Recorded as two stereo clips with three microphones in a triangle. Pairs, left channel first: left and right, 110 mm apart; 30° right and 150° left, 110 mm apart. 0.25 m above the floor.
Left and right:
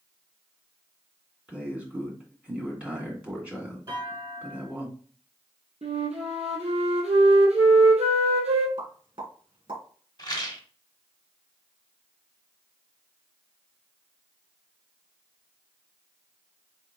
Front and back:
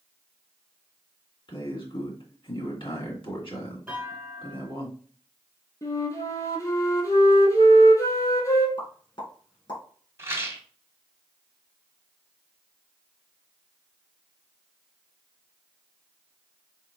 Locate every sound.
1.5 s a man speaking: 15° right, 2 m
3.9 s a clunk: 130° right, 2 m
5.8 s a flute: 90° right, 1.4 m
8.8 s a pop: 65° right, 1.9 m
10.2 s a rattle: 100° left, 1.2 m